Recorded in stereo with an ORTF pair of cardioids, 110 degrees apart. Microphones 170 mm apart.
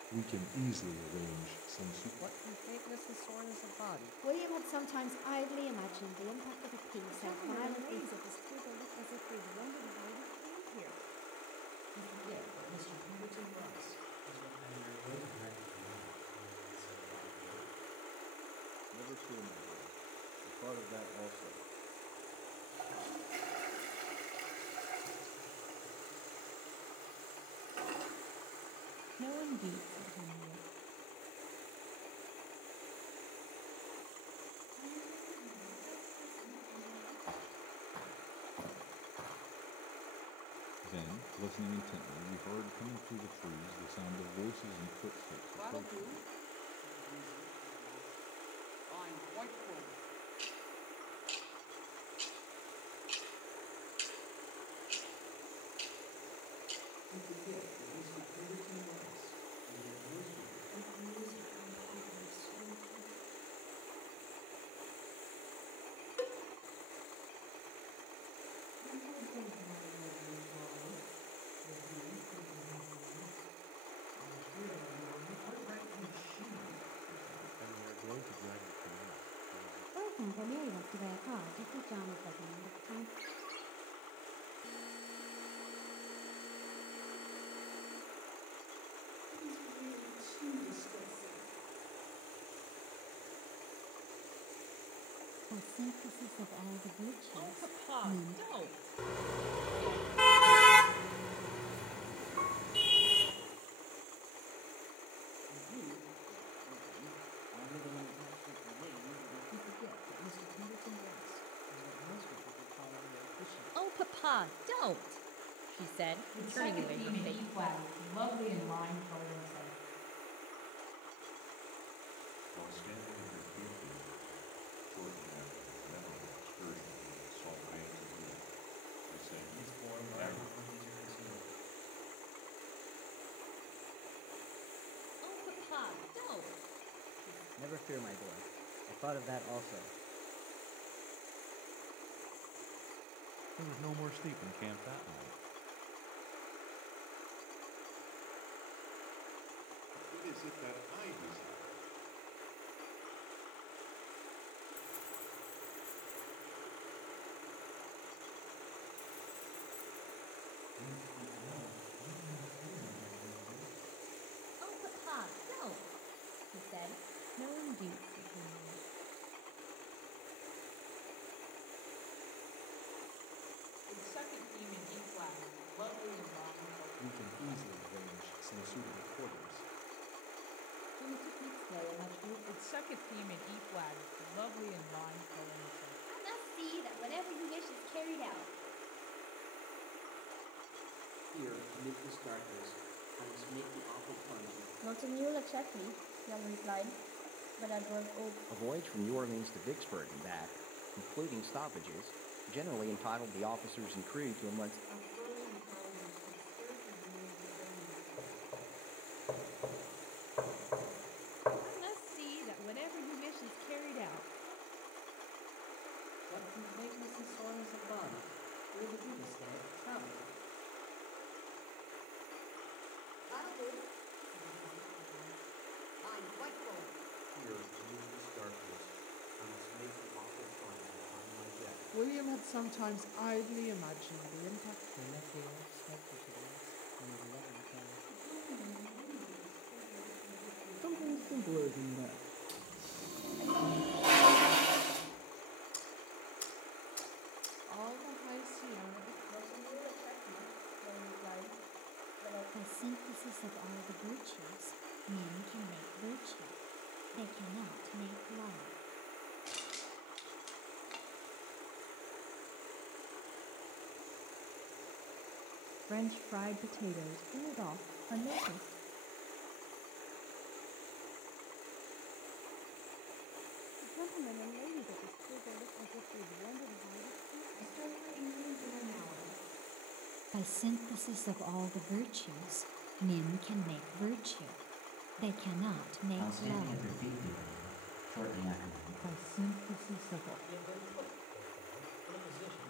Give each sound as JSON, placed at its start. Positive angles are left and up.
{"t": 0.1, "sound": "a man speaking", "azimuth_deg": -45, "distance_m": 0.8}
{"t": 2.2, "sound": "a man speaking", "azimuth_deg": 70, "distance_m": 0.6}
{"t": 4.2, "sound": "a woman speaking", "azimuth_deg": 45, "distance_m": 1.2}
{"t": 7.1, "sound": "a woman speaking", "azimuth_deg": -55, "distance_m": 1.4}
{"t": 11.9, "sound": "a man speaking", "azimuth_deg": -35, "distance_m": 5.0}
{"t": 14.6, "sound": "a man speaking", "azimuth_deg": 15, "distance_m": 8.5}
{"t": 18.9, "sound": "a man speaking", "azimuth_deg": -30, "distance_m": 1.1}
{"t": 22.7, "sound": "a toilet flushing", "azimuth_deg": -65, "distance_m": 2.5}
{"t": 29.2, "sound": "a woman speaking", "azimuth_deg": -40, "distance_m": 1.0}
{"t": 34.8, "sound": "a woman speaking", "azimuth_deg": -70, "distance_m": 3.0}
{"t": 37.3, "sound": "footsteps", "azimuth_deg": -25, "distance_m": 6.0}
{"t": 40.8, "sound": "a man speaking", "azimuth_deg": 40, "distance_m": 0.5}
{"t": 45.6, "sound": "a woman speaking", "azimuth_deg": -5, "distance_m": 2.0}
{"t": 50.4, "sound": "ticking", "azimuth_deg": -35, "distance_m": 6.0}
{"t": 57.1, "sound": "a man speaking", "azimuth_deg": 45, "distance_m": 3.0}
{"t": 60.7, "sound": "a woman speaking", "azimuth_deg": -35, "distance_m": 7.5}
{"t": 66.2, "sound": "a cowbell", "azimuth_deg": 15, "distance_m": 0.8}
{"t": 68.8, "sound": "a woman speaking", "azimuth_deg": 5, "distance_m": 9.5}
{"t": 75.5, "sound": "a woman speaking", "azimuth_deg": -15, "distance_m": 7.5}
{"t": 77.6, "sound": "a man speaking", "azimuth_deg": -70, "distance_m": 0.6}
{"t": 80.0, "sound": "a woman speaking", "azimuth_deg": -20, "distance_m": 1.1}
{"t": 83.2, "sound": "a ringtone", "azimuth_deg": -15, "distance_m": 4.0}
{"t": 84.6, "sound": "a buzzer", "azimuth_deg": 30, "distance_m": 6.5}
{"t": 89.3, "sound": "a woman speaking", "azimuth_deg": -25, "distance_m": 3.5}
{"t": 95.5, "sound": "a woman speaking", "azimuth_deg": -25, "distance_m": 0.6}
{"t": 97.3, "sound": "a woman speaking", "azimuth_deg": -35, "distance_m": 1.6}
{"t": 99.0, "sound": "a car horn", "azimuth_deg": 5, "distance_m": 2.5}
{"t": 102.4, "sound": "a piano", "azimuth_deg": -55, "distance_m": 4.0}
{"t": 105.5, "sound": "a man speaking", "azimuth_deg": -10, "distance_m": 1.9}
{"t": 109.5, "sound": "a man speaking", "azimuth_deg": 65, "distance_m": 1.4}
{"t": 113.8, "sound": "a woman speaking", "azimuth_deg": -65, "distance_m": 0.6}
{"t": 116.3, "sound": "a woman speaking", "azimuth_deg": 5, "distance_m": 8.0}
{"t": 122.5, "sound": "a man speaking", "azimuth_deg": 50, "distance_m": 2.5}
{"t": 129.5, "sound": "a man speaking", "azimuth_deg": 65, "distance_m": 3.0}
{"t": 135.2, "sound": "a woman speaking", "azimuth_deg": 55, "distance_m": 2.0}
{"t": 137.6, "sound": "a man speaking", "azimuth_deg": -15, "distance_m": 0.8}
{"t": 143.6, "sound": "a man speaking", "azimuth_deg": -55, "distance_m": 0.6}
{"t": 149.9, "sound": "a man speaking", "azimuth_deg": -55, "distance_m": 2.5}
{"t": 154.8, "sound": "keys jangling", "azimuth_deg": 30, "distance_m": 3.5}
{"t": 160.8, "sound": "a man speaking", "azimuth_deg": -5, "distance_m": 7.5}
{"t": 164.6, "sound": "a woman speaking", "azimuth_deg": -20, "distance_m": 1.8}
{"t": 167.4, "sound": "a woman speaking", "azimuth_deg": -55, "distance_m": 0.6}
{"t": 173.9, "sound": "a woman speaking", "azimuth_deg": 30, "distance_m": 5.0}
{"t": 177.0, "sound": "a man speaking", "azimuth_deg": 45, "distance_m": 1.9}
{"t": 181.0, "sound": "a woman speaking", "azimuth_deg": 55, "distance_m": 2.0}
{"t": 182.5, "sound": "a woman speaking", "azimuth_deg": 55, "distance_m": 0.9}
{"t": 186.1, "sound": "a woman speaking", "azimuth_deg": 0, "distance_m": 3.5}
{"t": 191.3, "sound": "a man speaking", "azimuth_deg": -30, "distance_m": 2.5}
{"t": 194.8, "sound": "a woman speaking", "azimuth_deg": -20, "distance_m": 1.4}
{"t": 198.5, "sound": "a man speaking", "azimuth_deg": -10, "distance_m": 0.7}
{"t": 204.9, "sound": "a woman speaking", "azimuth_deg": -10, "distance_m": 4.0}
{"t": 208.2, "sound": "knocking", "azimuth_deg": 15, "distance_m": 4.5}
{"t": 211.6, "sound": "a woman speaking", "azimuth_deg": 50, "distance_m": 0.9}
{"t": 216.3, "sound": "a man speaking", "azimuth_deg": 35, "distance_m": 2.0}
{"t": 223.3, "sound": "a woman speaking", "azimuth_deg": 20, "distance_m": 4.0}
{"t": 227.3, "sound": "a man speaking", "azimuth_deg": -15, "distance_m": 3.5}
{"t": 231.9, "sound": "a woman speaking", "azimuth_deg": 65, "distance_m": 0.9}
{"t": 235.0, "sound": "a man speaking", "azimuth_deg": 40, "distance_m": 1.0}
{"t": 238.1, "sound": "a woman speaking", "azimuth_deg": 10, "distance_m": 10.0}
{"t": 240.8, "sound": "a woman speaking", "azimuth_deg": -30, "distance_m": 0.9}
{"t": 242.5, "sound": "a toilet flushing", "azimuth_deg": -35, "distance_m": 7.0}
{"t": 245.7, "sound": "ticking", "azimuth_deg": 10, "distance_m": 4.5}
{"t": 247.7, "sound": "a woman speaking", "azimuth_deg": -35, "distance_m": 1.9}
{"t": 249.3, "sound": "a woman speaking", "azimuth_deg": 20, "distance_m": 4.5}
{"t": 252.5, "sound": "a woman speaking", "azimuth_deg": -35, "distance_m": 0.9}
{"t": 259.4, "sound": "crushing", "azimuth_deg": 0, "distance_m": 3.5}
{"t": 265.9, "sound": "a woman speaking", "azimuth_deg": -20, "distance_m": 0.7}
{"t": 268.1, "sound": "a zipper", "azimuth_deg": 40, "distance_m": 1.7}
{"t": 273.8, "sound": "a woman speaking", "azimuth_deg": 60, "distance_m": 0.5}
{"t": 277.5, "sound": "a woman speaking", "azimuth_deg": -5, "distance_m": 8.0}
{"t": 280.3, "sound": "a woman speaking", "azimuth_deg": -35, "distance_m": 0.7}
{"t": 286.2, "sound": "a man speaking", "azimuth_deg": 15, "distance_m": 6.0}
{"t": 289.0, "sound": "a woman speaking", "azimuth_deg": 10, "distance_m": 0.9}
{"t": 290.5, "sound": "a man speaking", "azimuth_deg": 40, "distance_m": 4.0}